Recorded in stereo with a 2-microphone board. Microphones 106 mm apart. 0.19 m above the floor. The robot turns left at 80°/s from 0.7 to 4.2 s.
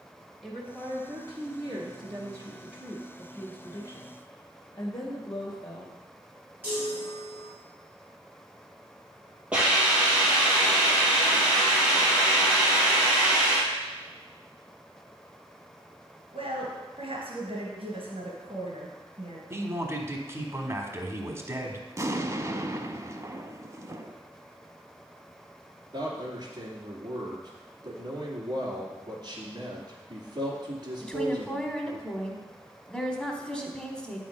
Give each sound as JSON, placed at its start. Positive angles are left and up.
{"t": 0.4, "sound": "a woman speaking", "azimuth_deg": 5, "distance_m": 1.4}
{"t": 6.6, "sound": "a chime", "side_deg": -15, "distance_m": 4.5}
{"t": 9.5, "sound": "a hiss", "side_deg": -10, "distance_m": 3.0}
{"t": 16.3, "sound": "a woman speaking", "side_deg": -65, "distance_m": 2.5}
{"t": 19.5, "sound": "a man speaking", "side_deg": -25, "distance_m": 1.0}
{"t": 22.0, "sound": "an explosion", "side_deg": -30, "distance_m": 0.5}
{"t": 25.9, "sound": "a man speaking", "side_deg": -40, "distance_m": 2.5}
{"t": 31.0, "sound": "a woman speaking", "side_deg": 10, "distance_m": 1.0}